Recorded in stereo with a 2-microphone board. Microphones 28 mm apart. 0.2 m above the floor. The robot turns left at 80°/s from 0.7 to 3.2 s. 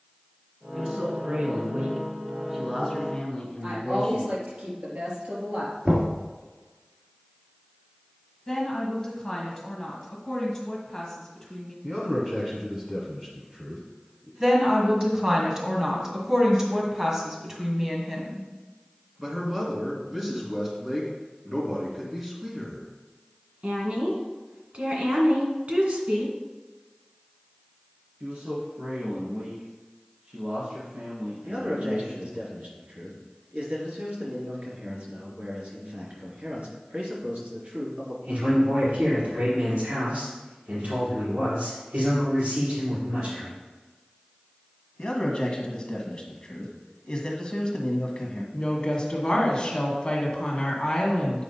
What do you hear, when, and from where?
0.8 s a man speaking: 20° right, 2.5 m; by 4.4 s 145° left, 2.5 m
3.6 s a woman speaking: 70° right (ahead or behind), 3.5 m
5.8 s knocking: 60° right (ahead or behind), 2.5 m
8.5 s a woman speaking: 15° left (ahead or behind), 1.6 m
11.8 s a man speaking: 15° right (ahead or behind), 1.4 m
14.4 s a woman speaking: 20° right (ahead or behind), 1.8 m
19.2 s a man speaking: 10° right (ahead or behind), 2.5 m
23.6 s a woman speaking: 55° right (ahead or behind), 2.0 m
28.2 s a man speaking: 70° right (ahead or behind), 2.5 m
31.4 s a man speaking: 55° right (ahead or behind), 3 m
38.3 s a man speaking: 65° right (ahead or behind), 4 m
45.0 s a man speaking: 35° left (ahead or behind), 1.4 m
48.5 s a woman speaking: 35° left (ahead or behind), 1.9 m